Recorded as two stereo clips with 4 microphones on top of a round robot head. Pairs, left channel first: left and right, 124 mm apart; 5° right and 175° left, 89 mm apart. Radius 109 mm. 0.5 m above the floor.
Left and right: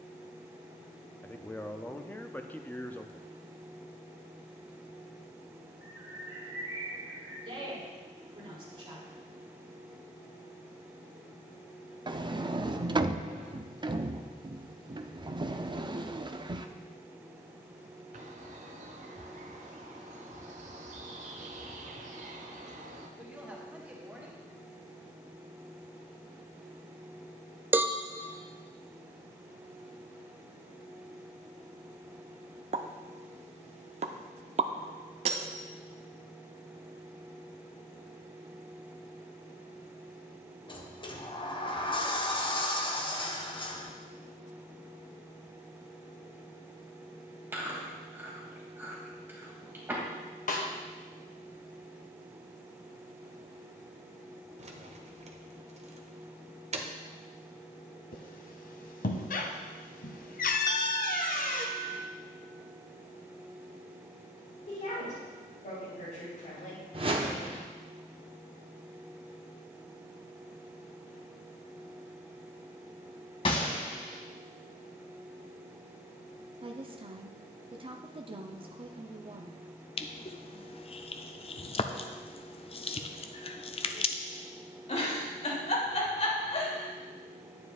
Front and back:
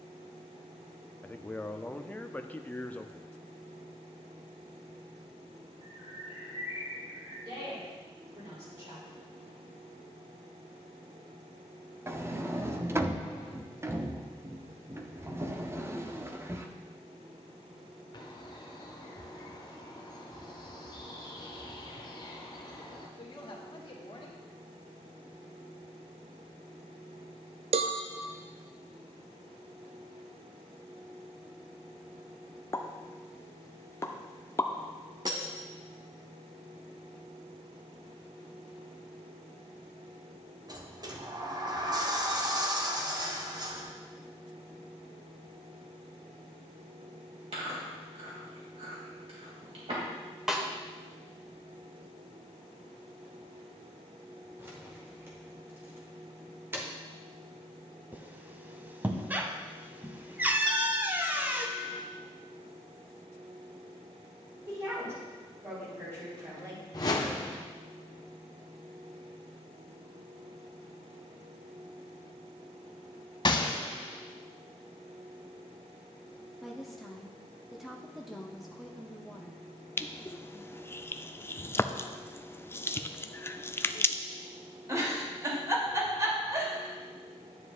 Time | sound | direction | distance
1.2 | a man speaking | 40° left | 0.7 m
5.8 | a bird | 160° right | 4 m
7.5 | a woman speaking | 145° right | 5 m
12.1 | a sliding door | 135° right | 0.7 m
18.1 | a bird | 55° right | 1.0 m
23.2 | a woman speaking | 15° right | 2 m
27.7 | a cowbell | 165° right | 0.6 m
32.7 | a pop | 65° right | 0.6 m
35.2 | breaking glass | 120° right | 0.5 m
40.7 | a sliding door | 135° left | 1.3 m
47.5 | chewing | 165° right | 3 m
50.5 | a snare drum | 90° left | 1.6 m
54.6 | keys jangling | 120° right | 1.2 m
58.1 | a squeak | 100° left | 1.0 m
60.7 | a bell | 150° left | 1.2 m
64.7 | a woman speaking | 120° left | 4.5 m
66.9 | a whoosh | 50° right | 1.3 m
73.5 | a gunshot | 35° left | 1.2 m
76.6 | a woman speaking | 100° right | 0.8 m
80.0 | crushing | 55° left | 0.6 m
84.9 | a giggle | 120° left | 2.5 m